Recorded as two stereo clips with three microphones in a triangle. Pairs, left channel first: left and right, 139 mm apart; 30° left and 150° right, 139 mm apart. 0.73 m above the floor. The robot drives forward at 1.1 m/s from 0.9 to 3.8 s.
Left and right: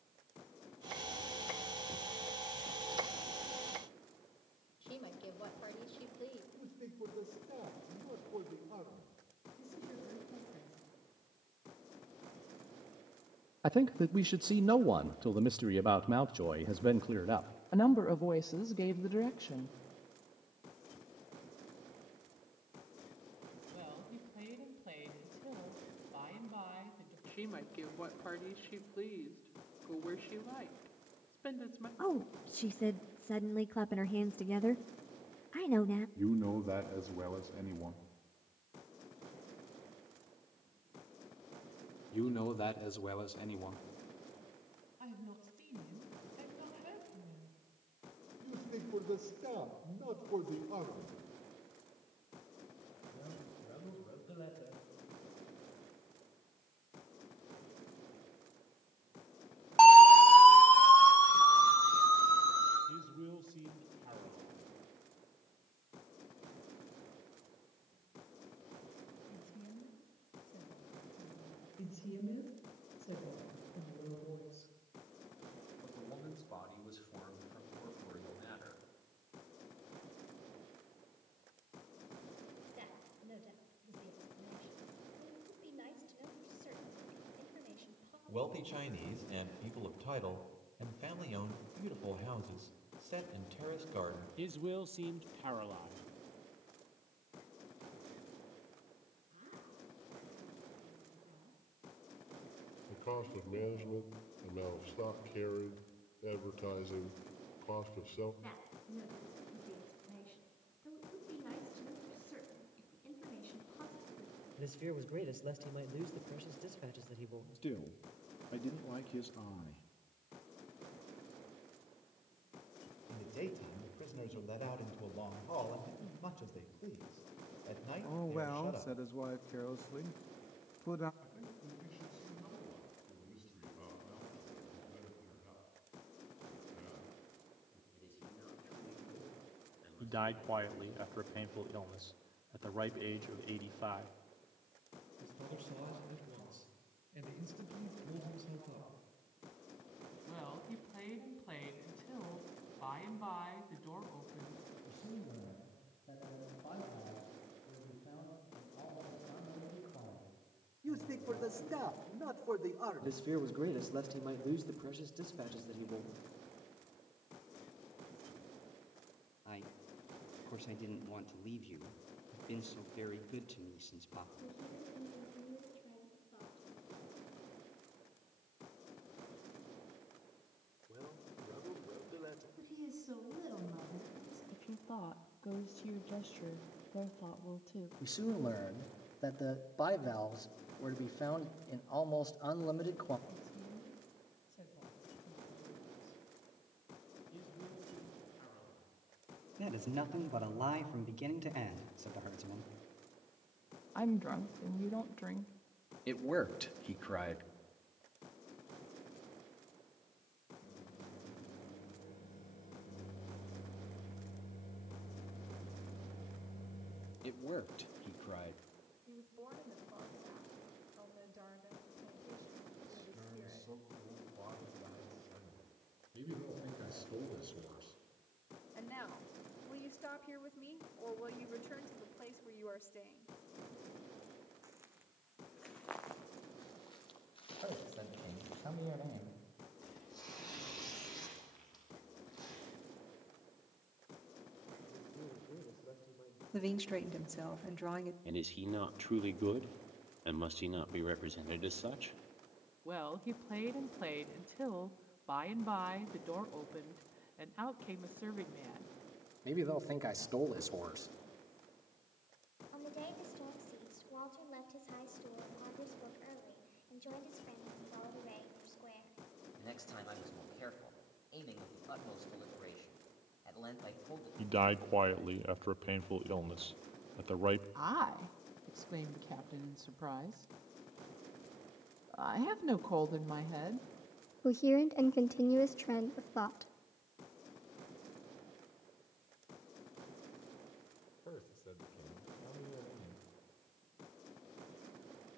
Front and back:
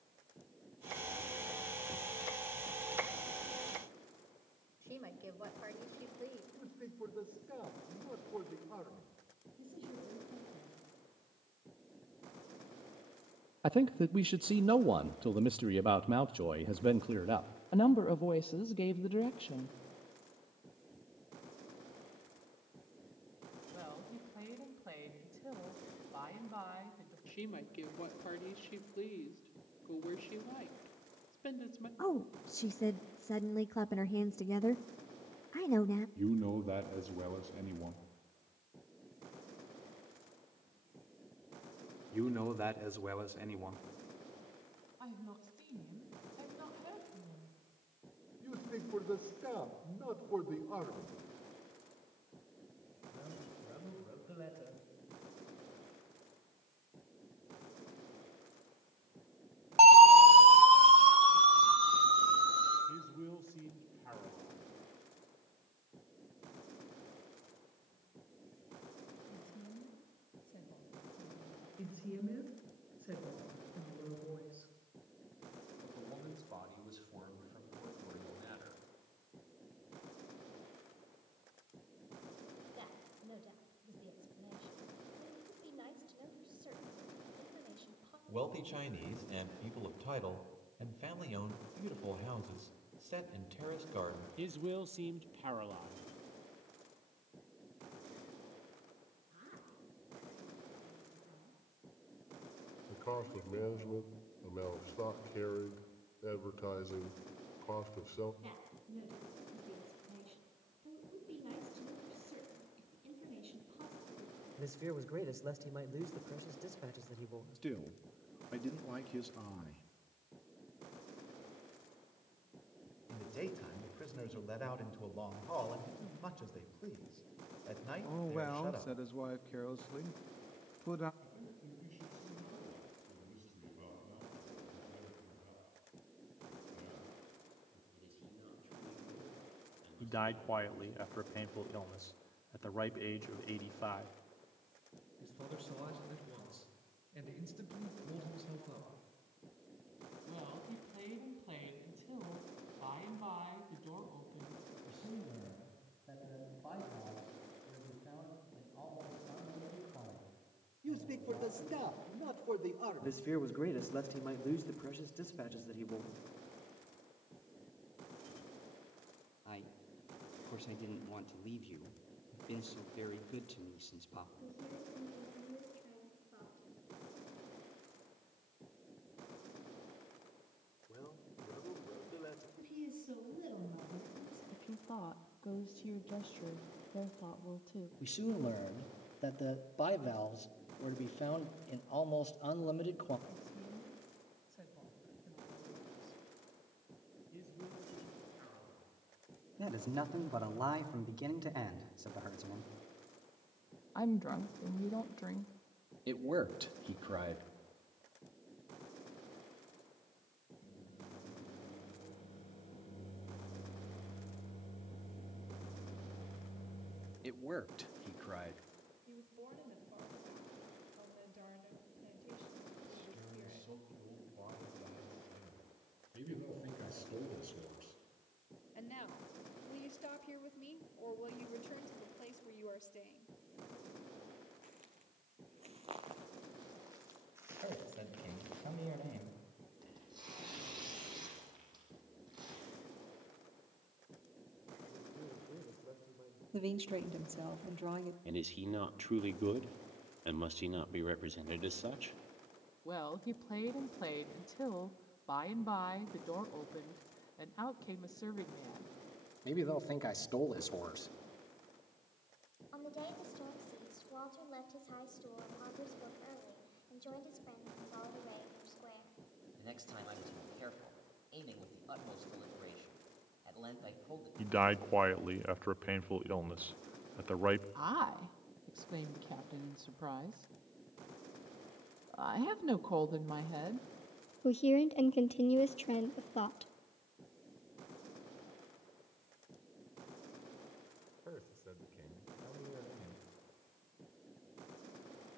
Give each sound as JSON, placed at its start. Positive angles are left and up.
{"t": 4.8, "sound": "a woman speaking", "azimuth_deg": 140, "distance_m": 3.0}
{"t": 6.5, "sound": "a man speaking", "azimuth_deg": -70, "distance_m": 2.5}
{"t": 9.6, "sound": "a woman speaking", "azimuth_deg": 160, "distance_m": 6.0}
{"t": 13.6, "sound": "a man speaking", "azimuth_deg": -130, "distance_m": 0.5}
{"t": 17.7, "sound": "a woman speaking", "azimuth_deg": 40, "distance_m": 0.5}
{"t": 23.7, "sound": "a woman speaking", "azimuth_deg": -80, "distance_m": 3.5}
{"t": 27.3, "sound": "a woman speaking", "azimuth_deg": 15, "distance_m": 1.8}
{"t": 32.0, "sound": "a woman speaking", "azimuth_deg": 35, "distance_m": 0.6}
{"t": 36.2, "sound": "a man speaking", "azimuth_deg": -150, "distance_m": 1.2}
{"t": 42.1, "sound": "a man speaking", "azimuth_deg": 140, "distance_m": 1.3}
{"t": 45.0, "sound": "a woman speaking", "azimuth_deg": -90, "distance_m": 4.5}
{"t": 48.4, "sound": "a man speaking", "azimuth_deg": -70, "distance_m": 2.5}
{"t": 53.1, "sound": "a man speaking", "azimuth_deg": 135, "distance_m": 4.5}
{"t": 59.8, "sound": "a siren", "azimuth_deg": 175, "distance_m": 6.5}
{"t": 62.9, "sound": "a man speaking", "azimuth_deg": -75, "distance_m": 2.5}
{"t": 69.3, "sound": "a woman speaking", "azimuth_deg": 80, "distance_m": 5.0}
{"t": 71.8, "sound": "a woman speaking", "azimuth_deg": 130, "distance_m": 8.0}
{"t": 75.8, "sound": "a man speaking", "azimuth_deg": 150, "distance_m": 4.5}
{"t": 82.8, "sound": "a woman speaking", "azimuth_deg": -95, "distance_m": 4.0}
{"t": 88.3, "sound": "a man speaking", "azimuth_deg": -120, "distance_m": 3.0}
{"t": 94.4, "sound": "a man speaking", "azimuth_deg": -120, "distance_m": 0.8}
{"t": 99.3, "sound": "a woman speaking", "azimuth_deg": -120, "distance_m": 8.5}
{"t": 102.9, "sound": "a man speaking", "azimuth_deg": 95, "distance_m": 2.0}
{"t": 108.4, "sound": "a woman speaking", "azimuth_deg": 165, "distance_m": 7.5}
{"t": 114.6, "sound": "a man speaking", "azimuth_deg": -85, "distance_m": 1.9}
{"t": 117.5, "sound": "a man speaking", "azimuth_deg": 120, "distance_m": 1.1}
{"t": 123.1, "sound": "a man speaking", "azimuth_deg": 115, "distance_m": 3.5}
{"t": 128.0, "sound": "a man speaking", "azimuth_deg": 90, "distance_m": 0.6}
{"t": 131.2, "sound": "a man speaking", "azimuth_deg": -175, "distance_m": 7.0}
{"t": 137.9, "sound": "a man speaking", "azimuth_deg": 165, "distance_m": 9.0}
{"t": 140.0, "sound": "a man speaking", "azimuth_deg": -35, "distance_m": 1.1}
{"t": 145.2, "sound": "a man speaking", "azimuth_deg": -105, "distance_m": 8.5}
{"t": 150.3, "sound": "a woman speaking", "azimuth_deg": 170, "distance_m": 5.0}
{"t": 154.8, "sound": "a man speaking", "azimuth_deg": 120, "distance_m": 6.0}
{"t": 160.8, "sound": "a man speaking", "azimuth_deg": -155, "distance_m": 2.5}
{"t": 163.0, "sound": "a man speaking", "azimuth_deg": -40, "distance_m": 1.9}
{"t": 169.4, "sound": "a man speaking", "azimuth_deg": 65, "distance_m": 1.8}
{"t": 174.4, "sound": "a woman speaking", "azimuth_deg": 140, "distance_m": 9.0}
{"t": 180.9, "sound": "a man speaking", "azimuth_deg": -35, "distance_m": 2.0}
{"t": 182.6, "sound": "a woman speaking", "azimuth_deg": -155, "distance_m": 7.0}
{"t": 184.5, "sound": "a woman speaking", "azimuth_deg": 70, "distance_m": 1.0}
{"t": 188.0, "sound": "a man speaking", "azimuth_deg": 35, "distance_m": 1.5}
{"t": 193.3, "sound": "a woman speaking", "azimuth_deg": 120, "distance_m": 4.0}
{"t": 197.3, "sound": "a man speaking", "azimuth_deg": 140, "distance_m": 8.5}
{"t": 199.6, "sound": "a man speaking", "azimuth_deg": -95, "distance_m": 2.0}
{"t": 203.9, "sound": "a woman speaking", "azimuth_deg": 35, "distance_m": 0.8}
{"t": 206.1, "sound": "a man speaking", "azimuth_deg": 170, "distance_m": 1.5}
{"t": 210.6, "sound": "a microwave", "azimuth_deg": 70, "distance_m": 7.0}
{"t": 217.2, "sound": "a man speaking", "azimuth_deg": 125, "distance_m": 0.9}
{"t": 219.1, "sound": "a woman speaking", "azimuth_deg": -155, "distance_m": 2.5}
{"t": 222.8, "sound": "a man speaking", "azimuth_deg": -155, "distance_m": 4.0}
{"t": 226.1, "sound": "a man speaking", "azimuth_deg": -145, "distance_m": 7.0}
{"t": 228.8, "sound": "a woman speaking", "azimuth_deg": 20, "distance_m": 1.6}
{"t": 234.6, "sound": "footsteps", "azimuth_deg": -155, "distance_m": 2.0}
{"t": 237.6, "sound": "a man speaking", "azimuth_deg": -150, "distance_m": 5.0}
{"t": 239.8, "sound": "tearing paper", "azimuth_deg": 150, "distance_m": 10.0}
{"t": 244.9, "sound": "a man speaking", "azimuth_deg": 145, "distance_m": 3.0}
{"t": 246.5, "sound": "a woman speaking", "azimuth_deg": 180, "distance_m": 1.4}
{"t": 248.2, "sound": "a man speaking", "azimuth_deg": -120, "distance_m": 0.9}
{"t": 252.8, "sound": "a woman speaking", "azimuth_deg": -20, "distance_m": 1.0}
{"t": 259.4, "sound": "a man speaking", "azimuth_deg": -30, "distance_m": 1.7}
{"t": 262.7, "sound": "a woman speaking", "azimuth_deg": 90, "distance_m": 3.5}
{"t": 269.6, "sound": "a man speaking", "azimuth_deg": 150, "distance_m": 4.0}
{"t": 274.4, "sound": "a man speaking", "azimuth_deg": -75, "distance_m": 0.6}
{"t": 277.8, "sound": "a woman speaking", "azimuth_deg": -125, "distance_m": 1.1}
{"t": 284.4, "sound": "a woman speaking", "azimuth_deg": 30, "distance_m": 0.6}
{"t": 291.2, "sound": "a man speaking", "azimuth_deg": 140, "distance_m": 2.0}